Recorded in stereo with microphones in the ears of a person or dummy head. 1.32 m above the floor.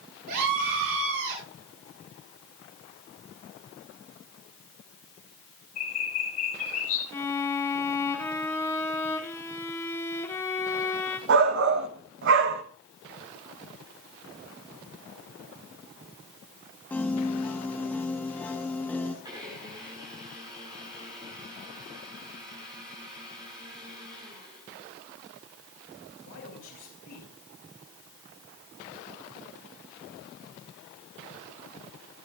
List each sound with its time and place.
0.3 s a scream: 80° right, 8 m; by 1.4 s 85° right, 9 m
5.8 s a bird: 45° left (ahead or behind), 10 m
7.1 s a violin: 10° left (ahead or behind), 1.1 m
11.3 s a shout: 60° right (ahead or behind), 1.4 m
16.9 s a piano: centre (ahead or behind), 0.7 m
19.2 s a blender: 20° right (ahead or behind), 5 m
26.2 s a man speaking: 65° left (ahead or behind), 6 m